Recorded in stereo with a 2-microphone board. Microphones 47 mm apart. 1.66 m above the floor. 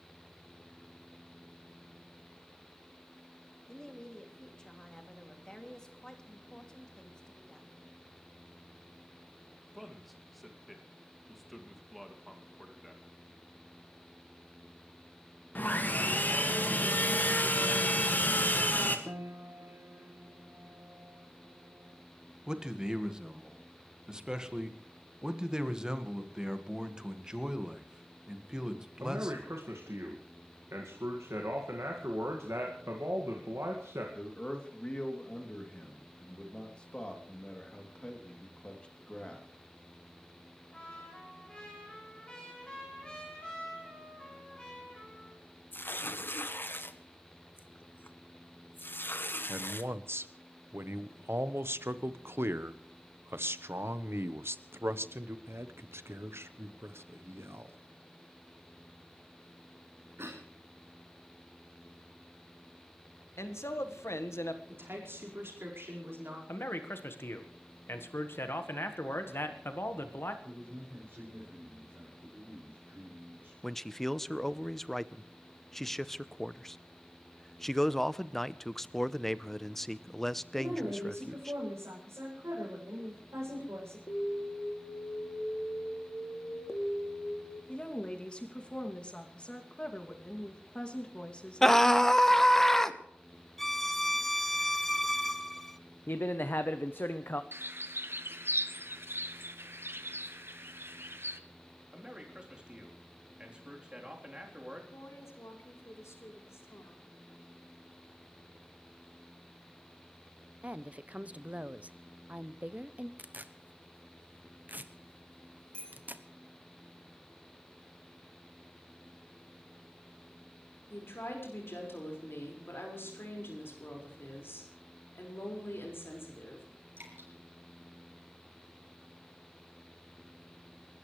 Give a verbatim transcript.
In the immediate future, however, there were various quite important things to be done. Brothers, said Pip, who stood with blood upon the quarter-deck. What do they resemble? Especially, what do they resemble if they are born to enjoy life and feel its blessing? A Merry Christmas to you. And Scrooge said often afterwards that of all the blithe sectors, the earth reeled under him and would not stop no matter how tightly he clutched the grass. And once, when he almost struggled clear, a strong knee was thrust into Ed could scarcely repress a yell. And so of friends and a tight superscription was not a Merry Christmas to you. And Scrooge said often afterwards that of all the black... When she feels her ovaries ripen, she shifts her quarters. She goes off at night to explore the neighborhood and seek a less dangerous the refuge. Performance officer, clever looking, with pleasant voice. The young ladies who perform this office are clever women with pleasant voices. He had been in the habit of inserting a cup. A Merry Christmas to you. And Scrooge said often afterward, mornings walking through the street of his town. And if it comes to blows, I'm bigger and... He tried to be gentle with me, but I was strange in this world of his, and lonely and sensitive.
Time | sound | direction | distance
3.7 | a woman speaking | 15° left (ahead or behind) | 2.5 m
9.7 | a man speaking | centre (ahead or behind) | 2.5 m
15.6 | sawing | 40° left (ahead or behind) | 1.9 m
19.1 | a piano | 60° right (ahead or behind) | 1.8 m
22.5 | a man speaking | 15° right (ahead or behind) | 1.7 m
29.0 | a man speaking | 85° right | 2 m
34.1 | a man speaking | 20° left (ahead or behind) | 3 m
40.7 | a trumpet | 20° left (ahead or behind) | 6.5 m
45.7 | tearing paper | 50° left (ahead or behind) | 1.2 m
49.5 | a man speaking | 60° right (ahead or behind) | 1.1 m
55.5 | a man speaking | 65° right (ahead or behind) | 1.0 m
60.2 | a cough | 65° right (ahead or behind) | 4 m
63.4 | a man speaking | 80° left | 1.6 m
64.7 | a woman speaking | 60° right (ahead or behind) | 5 m
66.5 | a man speaking | 60° left (ahead or behind) | 1.6 m
70.4 | a man speaking | 50° right (ahead or behind) | 6.5 m
73.6 | a man speaking | 5° left (ahead or behind) | 0.6 m
80.5 | a woman speaking | 80° right | 7.5 m
84.1 | an alarm | 75° left (ahead or behind) | 2.5 m
87.7 | a woman speaking | 25° left (ahead or behind) | 2.5 m
91.6 | a scream | 10° left (ahead or behind) | 1.2 m
93.6 | a violin | 5° left (ahead or behind) | 0.9 m
96.1 | a man speaking | 50° left (ahead or behind) | 0.9 m
97.5 | a bird | 60° right (ahead or behind) | 1.2 m
101.9 | a man speaking | 20° right (ahead or behind) | 3.5 m
104.9 | a woman speaking | 80° left | 4 m
110.6 | a woman speaking | 30° right (ahead or behind) | 0.8 m
113.2 | tearing paper | 40° right (ahead or behind) | 1.0 m
115.7 | a bicycle bell | 25° left (ahead or behind) | 5.5 m
120.9 | a woman speaking | 55° left (ahead or behind) | 5.5 m
127.0 | dripping | 55° right (ahead or behind) | 6 m